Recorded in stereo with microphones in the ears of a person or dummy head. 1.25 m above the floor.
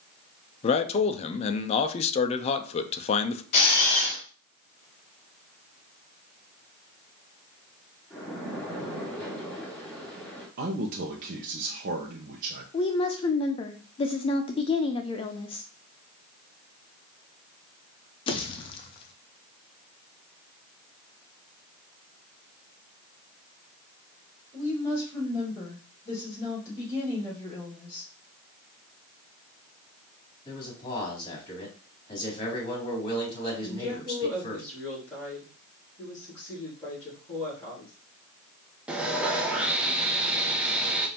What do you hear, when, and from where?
0.6 s a man speaking: 35° left (ahead or behind), 0.5 m
3.5 s a camera shutter: 40° left (ahead or behind), 2.5 m
8.1 s a splash: 10° left (ahead or behind), 2.5 m
10.6 s a man speaking: 45° right (ahead or behind), 0.8 m
12.7 s a woman speaking: 25° left (ahead or behind), 0.6 m
18.3 s a pop: 35° left (ahead or behind), 0.6 m
24.5 s a woman speaking: 25° left (ahead or behind), 2.5 m
30.4 s a man speaking: 30° left (ahead or behind), 3.5 m
33.6 s a woman speaking: 10° left (ahead or behind), 3 m
38.9 s sawing: 5° right (ahead or behind), 0.7 m